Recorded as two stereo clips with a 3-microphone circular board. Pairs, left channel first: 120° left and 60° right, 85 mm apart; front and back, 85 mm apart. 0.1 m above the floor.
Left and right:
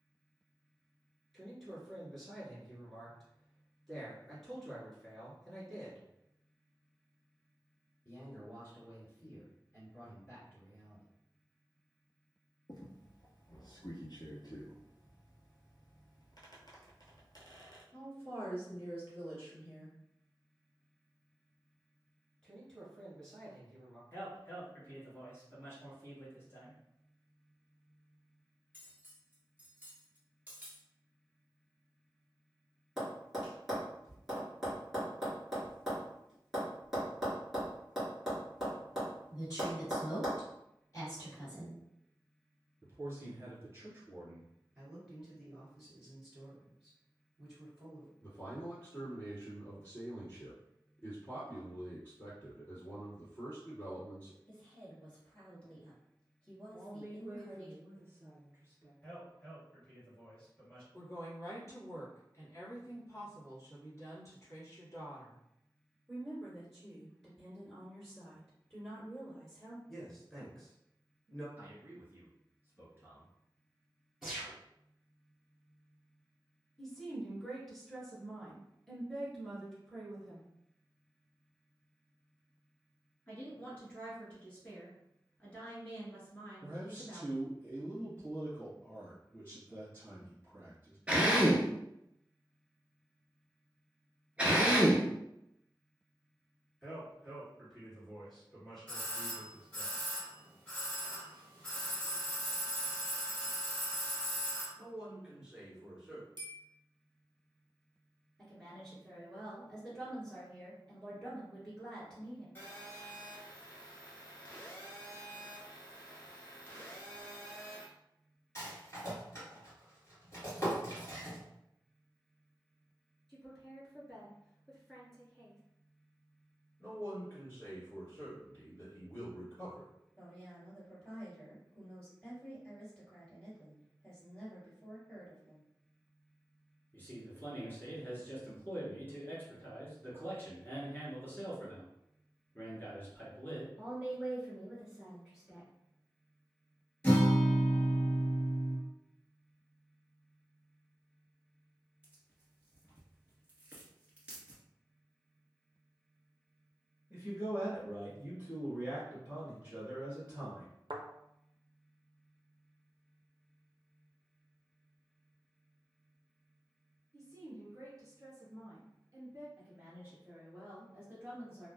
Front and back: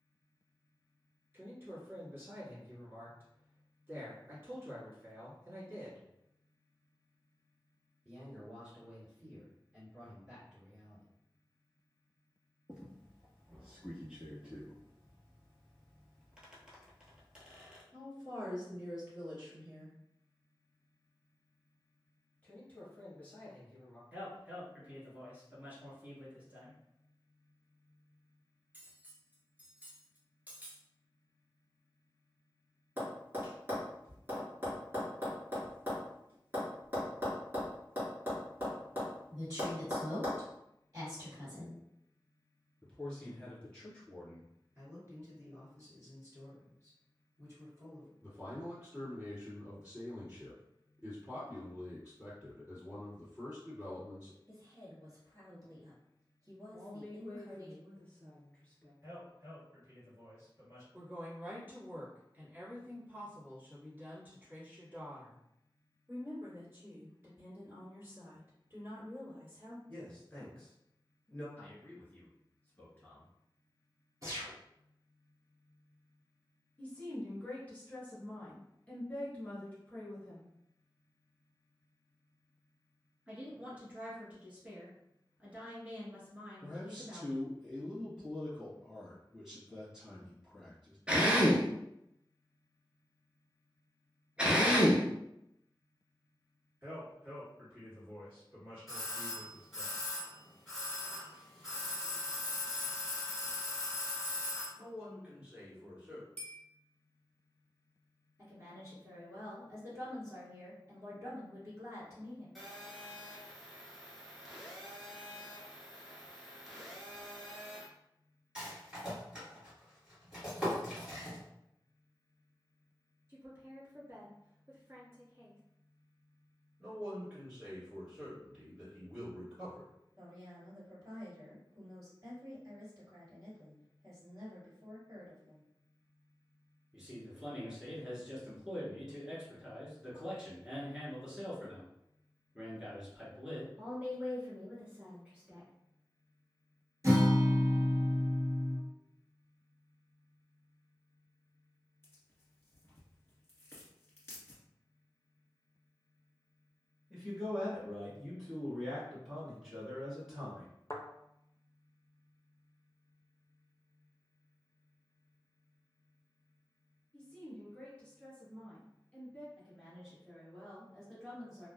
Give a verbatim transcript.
Turning to a friend beside him, he remarked, "There, I told you I would fail, and I did." The anger washed away the fear and brought him back to reality. Squeaky chair, too. How far is the nearest village from here? Turning to a friend beside him, he remarked, "Help, help," repeated the voice, but much more feebly this time. "The tree that smoked?" asked her cousin. The porcine head of the church warden. I looked into the offices and storerooms, which were full of... The final extermination of the sailing ship is popularly expected as one of the first developments. His head was proudly up. He was Only the incarnate... Help, help, repeated the voice, but much... We're going right to work, and everything possible shall be done to trace your daughter. Remember that you, dependent on your side, do not realize how... Yes, thanks. No, I agree with you, spoke Tom. He seemed in great distress of mind, and begged Mother to pray with him. I didn't want to drive her to despair. A dying man must mind what he's about. Perhaps, too, a little political art, which at that time he practiced. Help, help, repeated the voice, but much more feebly this time. No one can say for certain. I can manage it very well, as the Drummonds are here, and Lord Drummond would be glad to meet him. She prepared for bed with frantic haste. No one can say for certainty that he will recover. Floriano, the proprietor, who knows every aristocrat in Italy, has never before heard of him. You see, the Fleming estate has just employed me to expertise the collection and handle the sale for them. Graham got his pipe lit. All made way for me with a silent respect. If you go at it right, you two will react upon each other as a time. He seemed in great distress of mind, and begged I could manage it very well, as the Drummonds are.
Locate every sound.
1.3 s a man speaking: 155° right, 1.3 m
8.1 s a man speaking: 120° left, 1.8 m
12.7 s a squeak: 105° left, 0.7 m
17.9 s a woman speaking: 120° left, 1.8 m
22.4 s a man speaking: 45° left, 1.3 m
24.1 s a man speaking: 130° left, 1.2 m
28.7 s cutlery clinking: 120° right, 0.9 m
33.0 s tapping: 145° right, 1.4 m
39.3 s a woman speaking: 150° left, 1.6 m
42.8 s a man speaking: 65° right, 1.3 m
44.8 s a man speaking: 145° right, 2.0 m
48.2 s a man speaking: 150° left, 1.7 m
54.5 s a woman speaking: 165° right, 1.7 m
56.7 s a woman speaking: 60° right, 1.2 m
59.0 s a man speaking: 170° right, 1.9 m
60.9 s a woman speaking: 130° left, 1.3 m
66.1 s a woman speaking: 160° right, 1.8 m
69.9 s a man speaking: 45° left, 1.1 m
71.6 s a man speaking: 35° right, 1.1 m
74.2 s a gunshot: 145° right, 1.5 m
76.8 s a woman speaking: 40° left, 1.1 m
83.3 s a woman speaking: 145° left, 1.1 m
86.6 s a man speaking: 100° right, 1.5 m
91.1 s a drill: 120° right, 0.7 m
96.8 s a man speaking: 155° right, 1.6 m
98.9 s a doorbell: 105° left, 1.6 m
104.8 s a man speaking: 130° right, 1.3 m
106.4 s a bell: 70° right, 1.0 m
108.4 s a woman speaking: 165° right, 1.6 m
112.5 s a phone buzzing: 95° left, 0.9 m
118.5 s a rattle: 115° left, 1.8 m
123.3 s a woman speaking: 160° right, 1.3 m
126.8 s a man speaking: 120° left, 1.8 m
130.2 s a woman speaking: 160° right, 1.9 m
136.9 s a man speaking: 110° left, 1.1 m
143.8 s a woman speaking: 130° right, 1.1 m
147.0 s a guitar: straight behind, 1.0 m
152.0 s tearing paper: 5° right, 1.5 m
157.1 s a man speaking: 90° right, 1.2 m
160.9 s a thud: 50° right, 0.5 m
167.1 s a woman speaking: 70° right, 1.4 m
169.6 s a woman speaking: 100° right, 1.8 m